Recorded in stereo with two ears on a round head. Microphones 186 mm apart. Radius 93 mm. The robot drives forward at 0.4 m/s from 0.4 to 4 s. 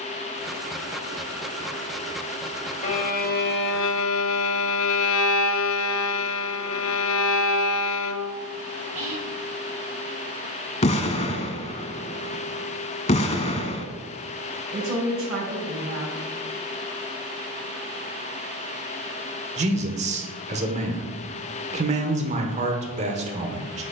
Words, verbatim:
It's only traffic now. Jesus, as a man, commands my heart best home.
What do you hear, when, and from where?
2.8 s a violin: 35° left (ahead or behind), 0.8 m; by 8.4 s 65° left (ahead or behind), 0.5 m
8.9 s whispering: 35° right (ahead or behind), 1.9 m
10.8 s an explosion: 30° left (ahead or behind), 0.6 m
14.7 s a woman speaking: 45° right (ahead or behind), 3 m
19.6 s a man speaking: 30° right (ahead or behind), 1.1 m